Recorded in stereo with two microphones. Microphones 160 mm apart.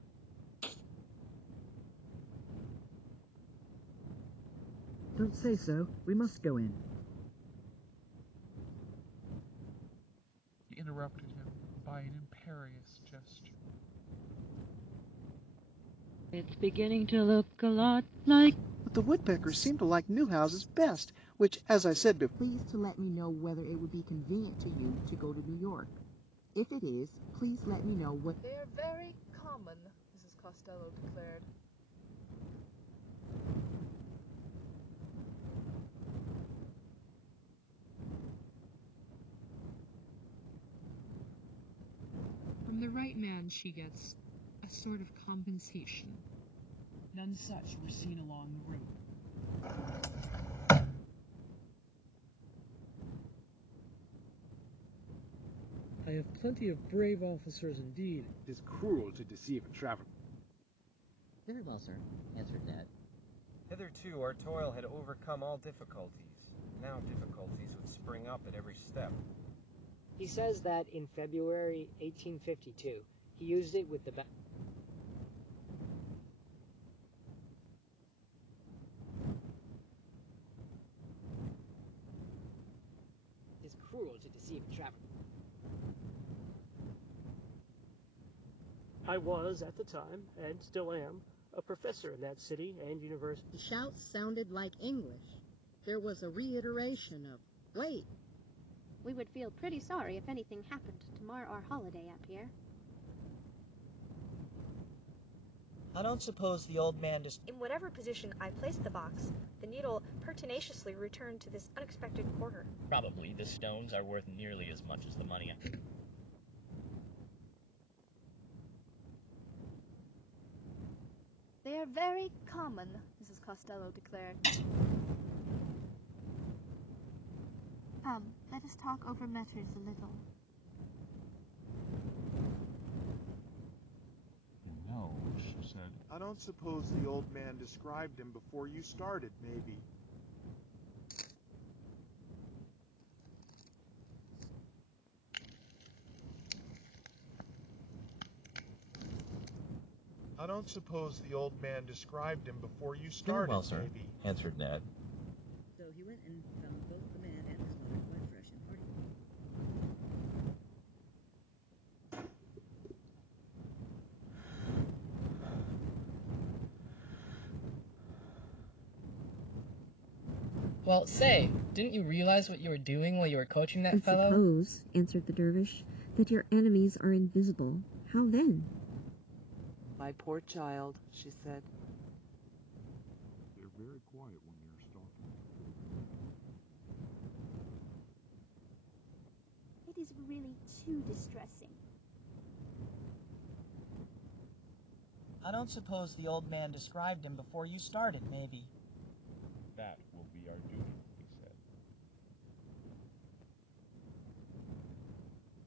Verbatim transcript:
Don't say so. We must go in. He interrupted him by an imperious gesture. It's beginning to look a lot like... But the woodpeckers seem to like new houses best, which, as I said before... Please to let me know whether it would be convenient to you to go to New York. If it is, please let me know what... They're very common, Missus Costello declared. From the right man she gets a sort of compensation. None such were seen along the road. I have plenty of brave officers indeed. It is cruel to deceive a traveler. Very well, sir, answered Ned. Hitherto our toil had overcome all difficulties. Now difficulties would spring up at every step. He says that in February eighteen fifty-two, he used it with the... Ba it is cruel to deceive a traveler. I was, at the time, and still am, a professor in that city and university. The shouts sounded like English. There was a reiteration of, wait. We would feel pretty sorry if anything happened to mar our holiday up here. I don't suppose the old man just... In whatever position I placed the box, the needle pertinaciously returned to this unexpected quarter. Probably the stones are worth nearly as much as the money. They are very common, Missus Costello declared. Come, let us talk over matters a little. No, she said. I don't suppose the old man described him before you started, maybe. I don't suppose the old man described him before you started, Very well, sir, maybe. answered Ned. So he went and found both the man and his mother quite fresh and hearty. Well, say, didn't you realize what you were doing while you were coaching that I fellow? I suppose, answered the dervish, that your enemies are invisible. How then? My poor child, she said. They're very quiet when you're stalking. It is really too distressing. I don't suppose the old man described him before you started, maybe. That will be our duty, he said.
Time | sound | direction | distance
0.6 | a gunshot | 10° left (ahead or behind) | ?
5.2 | a man speaking | 15° left (ahead or behind) | ?
10.7 | a woman speaking | 5° left (ahead or behind) | ?
16.3 | singing | 10° right (ahead or behind) | ?
18.9 | a man speaking | 5° right (ahead or behind) | ?
22.4 | a woman speaking | 25° left (ahead or behind) | ?
28.4 | a woman speaking | 20° left (ahead or behind) | ?
42.7 | a woman speaking | 75° left (ahead or behind) | ?
47.1 | a woman speaking | 60° left (ahead or behind) | ?
49.6 | a sliding door | 20° left (ahead or behind) | ?
56.1 | a man speaking | 65° left (ahead or behind) | ?
58.5 | a man speaking | 15° right (ahead or behind) | ?
61.5 | a man speaking | 70° left (ahead or behind) | ?
63.7 | a man speaking | 15° left (ahead or behind) | ?
70.2 | a man speaking | 45° left (ahead or behind) | ?
83.6 | a man speaking | 45° right (ahead or behind) | ?
89.1 | a man speaking | 25° right (ahead or behind) | ?
93.5 | a woman speaking | 30° left (ahead or behind) | ?
99.0 | a woman speaking | centre (ahead or behind) | ?
106.0 | a man speaking | 40° left (ahead or behind) | ?
107.5 | a woman speaking | centre (ahead or behind) | ?
112.9 | a man speaking | 60° left (ahead or behind) | ?
115.6 | a thud | 75° left (ahead or behind) | ?
121.7 | a woman speaking | 15° left (ahead or behind) | ?
124.4 | a gunshot | 45° left (ahead or behind) | ?
128.0 | a woman speaking | 15° left (ahead or behind) | ?
134.7 | a man speaking | 35° left (ahead or behind) | ?
136.1 | a man speaking | 20° left (ahead or behind) | ?
141.1 | a camera shutter | 65° left (ahead or behind) | ?
145.3 | tearing paper | 80° left | ?
150.4 | a man speaking | 5° right (ahead or behind) | ?
153.3 | a man speaking | 30° left (ahead or behind) | ?
155.8 | a man speaking | 65° left (ahead or behind) | ?
162.1 | breathing | 15° right (ahead or behind) | ?
170.9 | a man speaking | 65° left (ahead or behind) | ?
173.9 | a woman speaking | 70° left (ahead or behind) | ?
180.0 | a woman speaking | 10° right (ahead or behind) | ?
183.6 | a man speaking | 15° left (ahead or behind) | ?
189.9 | a woman speaking | 15° left (ahead or behind) | ?
195.4 | a man speaking | 35° left (ahead or behind) | ?
199.8 | a man speaking | 65° left (ahead or behind) | ?